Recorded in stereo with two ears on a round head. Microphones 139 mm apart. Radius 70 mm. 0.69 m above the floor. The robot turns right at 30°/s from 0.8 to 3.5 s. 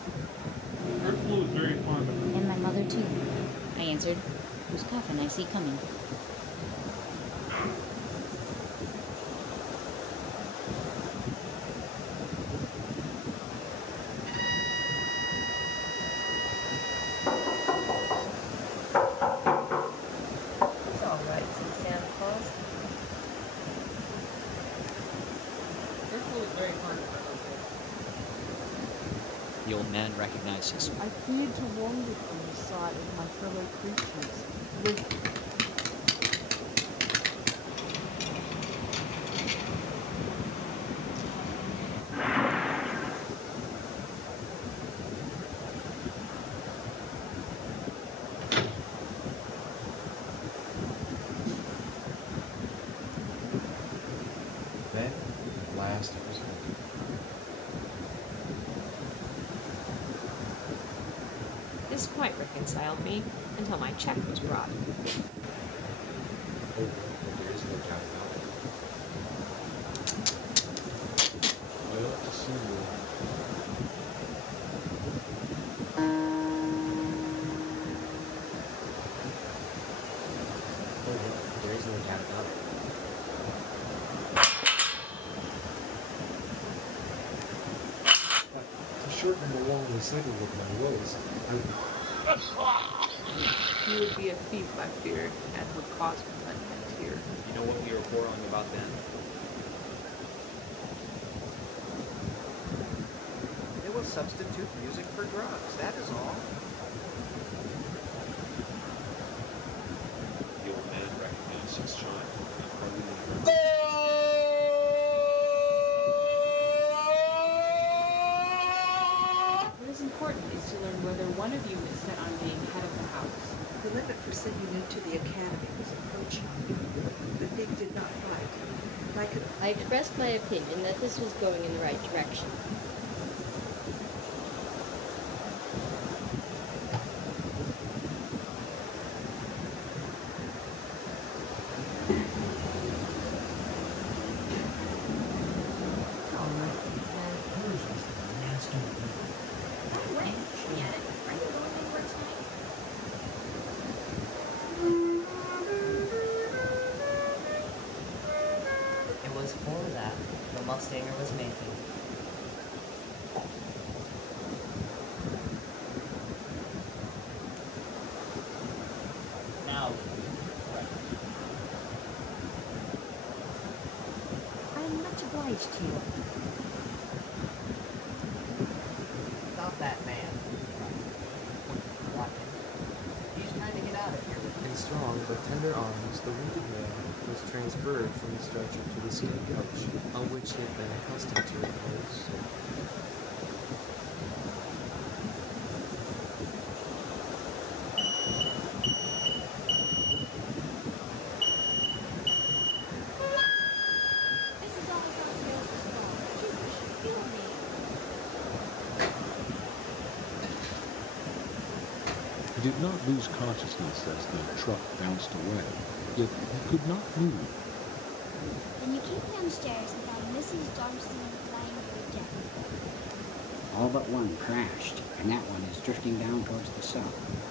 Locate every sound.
1.0 s a man speaking: 150° right, 5 m; by 2.2 s 115° right, 5 m
2.3 s a woman speaking: 165° right, 1.2 m; by 5.9 s 130° right, 1.2 m
7.5 s a clunk: 85° right, 4.5 m
14.3 s a violin: 65° right (ahead or behind), 6 m
17.3 s knocking: 10° left (ahead or behind), 1.2 m
20.8 s a woman speaking: 30° left (ahead or behind), 3.5 m
26.1 s a man speaking: 25° right (ahead or behind), 3 m
29.6 s a man speaking: 35° left (ahead or behind), 0.6 m
31.0 s a woman speaking: 25° right (ahead or behind), 1.0 m
34.0 s tapping: 65° right (ahead or behind), 1.9 m
37.6 s a dropped coin: 45° left (ahead or behind), 0.8 m
42.1 s a whoosh: 5° right (ahead or behind), 0.6 m
48.4 s a door slam: 80° right, 3 m
51.5 s a snare drum: 75° right (ahead or behind), 3.5 m
54.9 s a man speaking: 30° right (ahead or behind), 3 m
61.9 s a woman speaking: 35° left (ahead or behind), 1.7 m
65.0 s a snare drum: 50° right (ahead or behind), 2 m
66.8 s a man speaking: 35° right (ahead or behind), 2.5 m
70.0 s tape being pulled: 35° left (ahead or behind), 1.3 m
71.8 s a man speaking: 50° right (ahead or behind), 2.5 m
76.0 s a guitar: 5° right (ahead or behind), 3 m
81.0 s a man speaking: 35° right (ahead or behind), 3.5 m
84.4 s a rattle: 10° right (ahead or behind), 0.6 m
88.5 s a man speaking: 55° right (ahead or behind), 1.9 m
91.7 s a cough: 35° right (ahead or behind), 0.8 m
93.9 s a woman speaking: centre (ahead or behind), 1.8 m
97.5 s a man speaking: 55° left (ahead or behind), 1.6 m
103.8 s a man speaking: 15° left (ahead or behind), 2.5 m
110.6 s a man speaking: 50° right (ahead or behind), 2.5 m
113.5 s a shout: 35° left (ahead or behind), 3 m
119.8 s a woman speaking: 10° right (ahead or behind), 2.5 m
123.8 s a woman speaking: 65° right (ahead or behind), 2.5 m
129.6 s a woman speaking: 50° right (ahead or behind), 1.5 m
136.6 s tape being pulled: 65° right (ahead or behind), 6 m
141.9 s a child speaking: 45° left (ahead or behind), 1.5 m
146.1 s a woman speaking: 30° right (ahead or behind), 5.5 m
147.5 s a man speaking: 55° right (ahead or behind), 3.5 m
149.9 s a woman speaking: 75° right (ahead or behind), 3 m
154.3 s a flute: 85° right, 2.5 m
159.2 s a man speaking: 5° left (ahead or behind), 2.5 m
163.3 s a pop: 40° right (ahead or behind), 3 m
169.6 s a man speaking: 25° right (ahead or behind), 5 m
174.8 s a woman speaking: 15° left (ahead or behind), 1.0 m
179.6 s a man speaking: 20° right (ahead or behind), 3.5 m
184.6 s a man speaking: 25° right (ahead or behind), 1.7 m
191.3 s a clink: 25° left (ahead or behind), 1.0 m
198.0 s an alarm: 45° right (ahead or behind), 3.5 m
203.2 s a flute: 35° left (ahead or behind), 1.9 m
204.6 s a woman speaking: 60° right (ahead or behind), 2.5 m
209.0 s a microwave: 75° right (ahead or behind), 4 m
212.6 s a man speaking: 30° left (ahead or behind), 0.9 m
218.8 s a woman speaking: 35° left (ahead or behind), 1.2 m
223.7 s a man speaking: 45° left (ahead or behind), 1.0 m